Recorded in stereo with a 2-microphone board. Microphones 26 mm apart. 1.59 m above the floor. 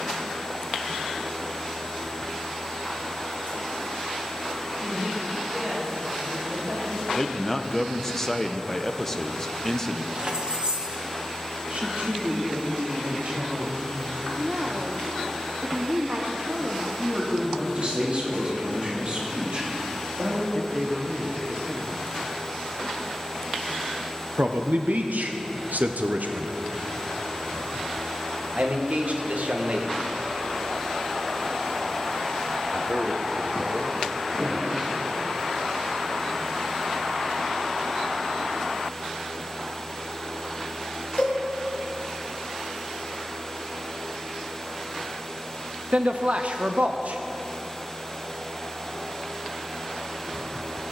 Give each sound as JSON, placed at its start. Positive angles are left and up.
{"t": 4.8, "sound": "a woman speaking", "side_deg": -10, "distance_m": 5.5}
{"t": 7.2, "sound": "a man speaking", "side_deg": 20, "distance_m": 0.8}
{"t": 10.2, "sound": "keys jangling", "side_deg": -35, "distance_m": 1.5}
{"t": 11.7, "sound": "a woman speaking", "side_deg": -50, "distance_m": 2.5}
{"t": 14.4, "sound": "a woman speaking", "side_deg": -40, "distance_m": 1.1}
{"t": 17.0, "sound": "a man speaking", "side_deg": -40, "distance_m": 3.0}
{"t": 20.5, "sound": "a man speaking", "side_deg": -10, "distance_m": 1.2}
{"t": 24.4, "sound": "a man speaking", "side_deg": -70, "distance_m": 0.7}
{"t": 28.6, "sound": "a man speaking", "side_deg": -60, "distance_m": 1.7}
{"t": 32.7, "sound": "a man speaking", "side_deg": -45, "distance_m": 1.3}
{"t": 34.3, "sound": "a whoosh", "side_deg": -30, "distance_m": 1.7}
{"t": 41.2, "sound": "a cowbell", "side_deg": 60, "distance_m": 3.0}
{"t": 45.9, "sound": "a man speaking", "side_deg": -55, "distance_m": 0.7}